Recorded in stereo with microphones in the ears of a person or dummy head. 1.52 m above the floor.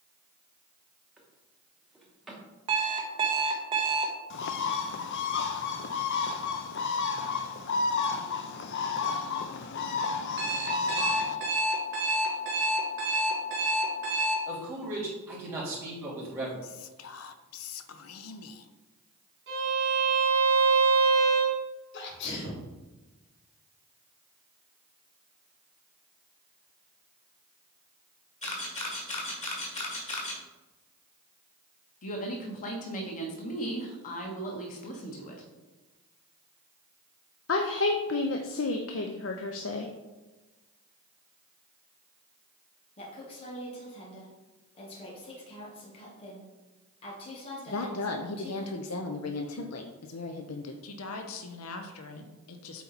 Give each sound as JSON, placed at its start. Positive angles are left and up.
{"t": 1.2, "sound": "a drawer", "side_deg": 0, "distance_m": 0.8}
{"t": 2.7, "sound": "an alarm clock", "side_deg": -30, "distance_m": 1.0}
{"t": 4.3, "sound": "a bird", "side_deg": 60, "distance_m": 0.6}
{"t": 10.4, "sound": "an alarm clock", "side_deg": -65, "distance_m": 3.0}
{"t": 14.5, "sound": "a man speaking", "side_deg": -15, "distance_m": 3.5}
{"t": 16.6, "sound": "whispering", "side_deg": 75, "distance_m": 0.8}
{"t": 19.5, "sound": "a violin", "side_deg": -65, "distance_m": 3.5}
{"t": 21.9, "sound": "a sneeze", "side_deg": 60, "distance_m": 2.0}
{"t": 28.4, "sound": "a camera shutter", "side_deg": 35, "distance_m": 1.8}
{"t": 32.0, "sound": "a woman speaking", "side_deg": 45, "distance_m": 1.3}
{"t": 37.5, "sound": "a woman speaking", "side_deg": 65, "distance_m": 0.7}
{"t": 43.0, "sound": "a woman speaking", "side_deg": 35, "distance_m": 1.7}
{"t": 47.7, "sound": "a woman speaking", "side_deg": 85, "distance_m": 0.7}
{"t": 50.8, "sound": "a woman speaking", "side_deg": 80, "distance_m": 0.9}